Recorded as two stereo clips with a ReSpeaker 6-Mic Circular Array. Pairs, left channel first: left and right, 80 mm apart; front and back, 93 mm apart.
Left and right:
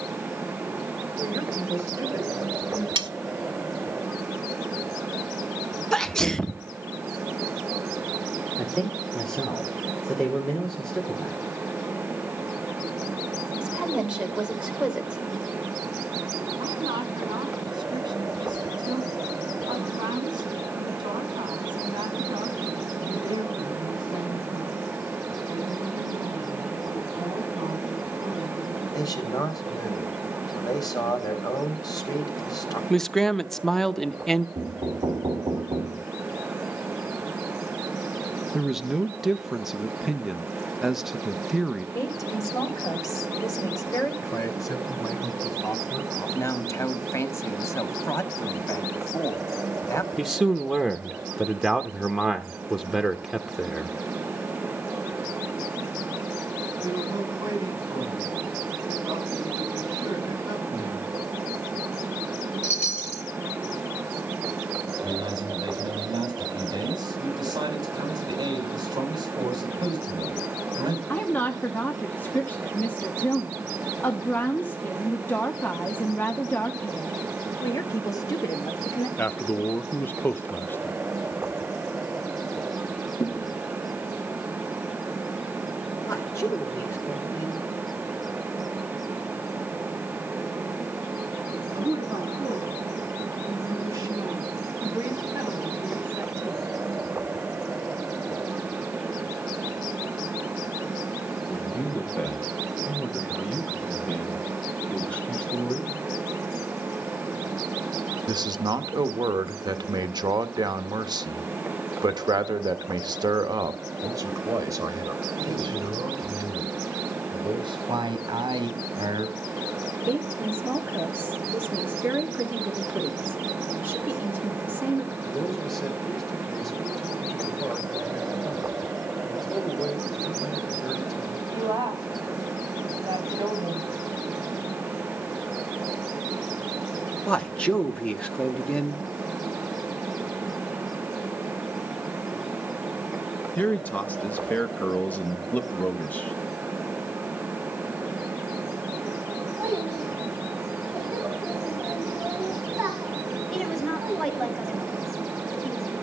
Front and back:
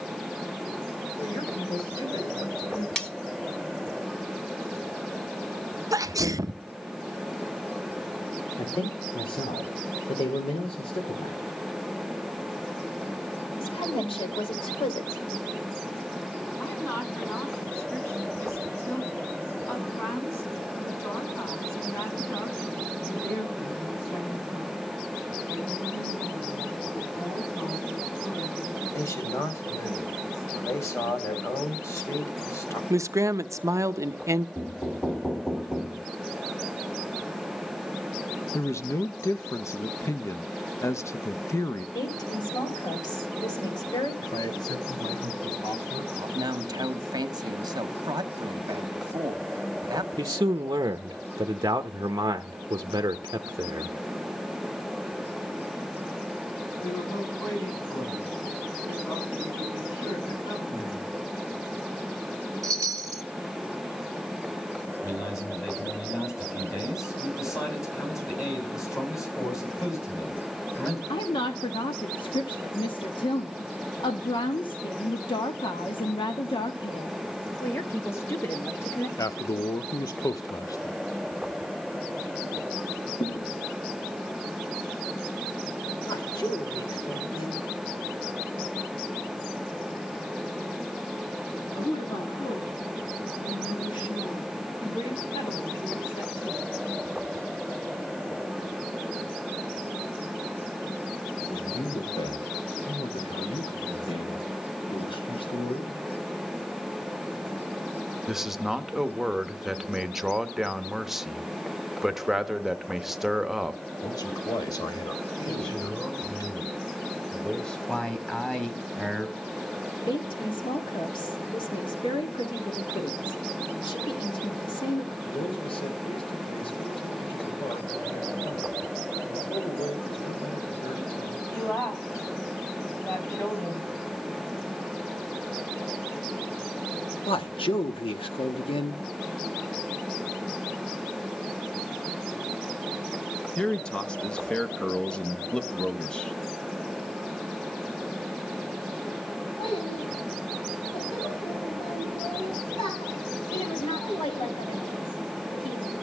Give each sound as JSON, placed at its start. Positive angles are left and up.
{"t": 1.2, "sound": "a woman speaking", "azimuth_deg": -35, "distance_m": 5.0}
{"t": 3.0, "sound": "cutlery clinking", "azimuth_deg": -80, "distance_m": 1.3}
{"t": 5.9, "sound": "a sneeze", "azimuth_deg": 170, "distance_m": 0.6}
{"t": 8.6, "sound": "a man speaking", "azimuth_deg": 5, "distance_m": 3.0}
{"t": 13.6, "sound": "a woman speaking", "azimuth_deg": -15, "distance_m": 3.5}
{"t": 16.6, "sound": "a woman speaking", "azimuth_deg": -65, "distance_m": 9.0}
{"t": 23.0, "sound": "a woman speaking", "azimuth_deg": -55, "distance_m": 7.5}
{"t": 28.9, "sound": "a man speaking", "azimuth_deg": 55, "distance_m": 3.0}
{"t": 32.9, "sound": "a man speaking", "azimuth_deg": 170, "distance_m": 0.7}
{"t": 34.5, "sound": "knocking", "azimuth_deg": -80, "distance_m": 1.9}
{"t": 38.5, "sound": "a man speaking", "azimuth_deg": -10, "distance_m": 0.5}
{"t": 42.0, "sound": "a woman speaking", "azimuth_deg": 40, "distance_m": 3.5}
{"t": 44.2, "sound": "a man speaking", "azimuth_deg": 40, "distance_m": 5.0}
{"t": 46.2, "sound": "a man speaking", "azimuth_deg": 140, "distance_m": 1.4}
{"t": 50.2, "sound": "a man speaking", "azimuth_deg": 175, "distance_m": 0.8}
{"t": 56.8, "sound": "a man speaking", "azimuth_deg": -45, "distance_m": 7.0}
{"t": 62.6, "sound": "a chime", "azimuth_deg": 140, "distance_m": 1.4}
{"t": 65.0, "sound": "a man speaking", "azimuth_deg": -55, "distance_m": 6.0}
{"t": 71.1, "sound": "a woman speaking", "azimuth_deg": 25, "distance_m": 1.1}
{"t": 77.6, "sound": "a woman speaking", "azimuth_deg": 55, "distance_m": 1.4}
{"t": 79.2, "sound": "a man speaking", "azimuth_deg": 35, "distance_m": 0.5}
{"t": 83.2, "sound": "a thud", "azimuth_deg": 30, "distance_m": 4.0}
{"t": 86.0, "sound": "a man speaking", "azimuth_deg": 35, "distance_m": 3.5}
{"t": 91.8, "sound": "a woman speaking", "azimuth_deg": -35, "distance_m": 9.5}
{"t": 94.8, "sound": "a woman speaking", "azimuth_deg": -30, "distance_m": 5.0}
{"t": 101.5, "sound": "a man speaking", "azimuth_deg": 15, "distance_m": 3.5}
{"t": 108.3, "sound": "a man speaking", "azimuth_deg": -95, "distance_m": 1.0}
{"t": 114.0, "sound": "a man speaking", "azimuth_deg": -45, "distance_m": 3.0}
{"t": 115.5, "sound": "a man speaking", "azimuth_deg": -80, "distance_m": 3.0}
{"t": 117.9, "sound": "a man speaking", "azimuth_deg": -80, "distance_m": 2.0}
{"t": 120.1, "sound": "a woman speaking", "azimuth_deg": -25, "distance_m": 2.5}
{"t": 125.2, "sound": "a man speaking", "azimuth_deg": 5, "distance_m": 4.0}
{"t": 131.5, "sound": "a woman speaking", "azimuth_deg": -60, "distance_m": 6.0}
{"t": 137.3, "sound": "a man speaking", "azimuth_deg": 15, "distance_m": 1.2}
{"t": 143.6, "sound": "a man speaking", "azimuth_deg": 65, "distance_m": 0.8}
{"t": 149.6, "sound": "a child speaking", "azimuth_deg": -20, "distance_m": 4.5}
{"t": 153.5, "sound": "a woman speaking", "azimuth_deg": 5, "distance_m": 5.0}